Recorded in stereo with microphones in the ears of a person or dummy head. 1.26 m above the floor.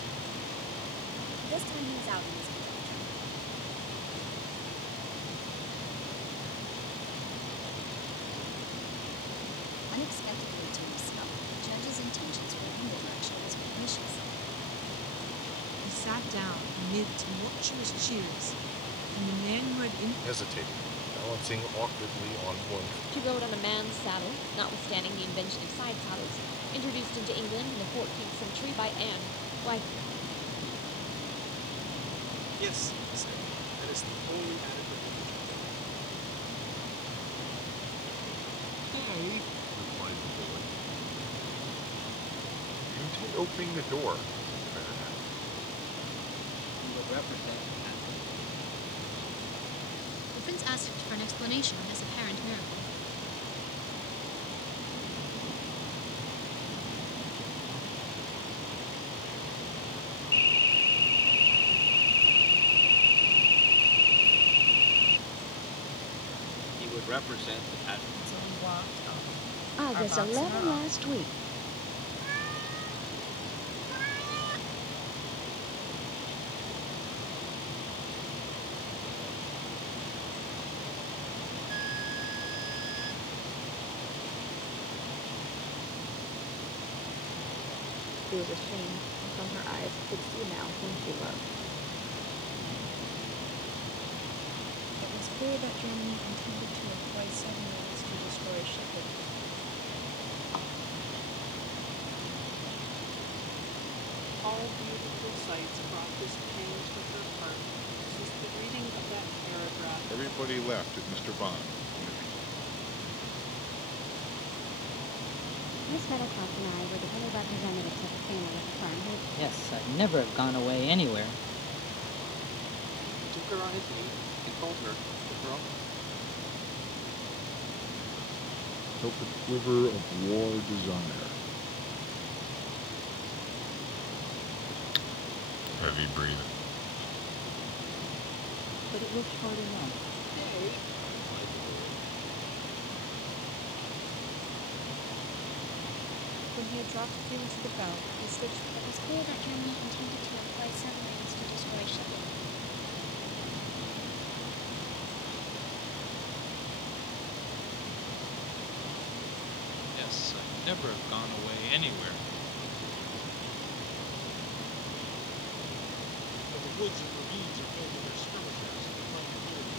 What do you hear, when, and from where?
1.4 s a woman speaking: 45° right (ahead or behind)
9.9 s a woman speaking: 85° left
15.8 s a woman speaking: 80° right
20.2 s a man speaking: 5° left (ahead or behind)
23.1 s a woman speaking: 30° left (ahead or behind)
32.6 s a man speaking: 60° right (ahead or behind)
38.8 s a man speaking: 20° right (ahead or behind)
42.9 s a man speaking: 10° right (ahead or behind)
46.8 s a man speaking: 65° left (ahead or behind)
50.4 s a woman speaking: 65° left (ahead or behind)
60.3 s an alarm: 15° left (ahead or behind)
66.8 s a man speaking: 5° left (ahead or behind)
68.3 s a woman speaking: 55° left (ahead or behind)
69.8 s a woman speaking: 5° right (ahead or behind)
72.2 s a cat meowing: 50° right (ahead or behind)
81.7 s a flute: 70° right (ahead or behind)
88.3 s a woman speaking: 5° right (ahead or behind)
95.0 s a woman speaking: 40° right (ahead or behind)
100.5 s a thud: 80° left
104.4 s a woman speaking: 35° right (ahead or behind)
110.1 s a man speaking: 10° left (ahead or behind)
115.9 s a woman speaking: 35° left (ahead or behind)
119.4 s a man speaking: 35° left (ahead or behind)
123.2 s a man speaking: 25° right (ahead or behind)
129.0 s a man speaking: 10° left (ahead or behind)
134.9 s breathing: 30° left (ahead or behind)
138.9 s a woman speaking: 40° left (ahead or behind)
140.3 s a man speaking: 65° left (ahead or behind)
146.6 s a woman speaking: 30° right (ahead or behind)
148.8 s a woman speaking: 60° left (ahead or behind)
159.9 s a man speaking: 65° left (ahead or behind)
166.5 s a man speaking: 40° left (ahead or behind)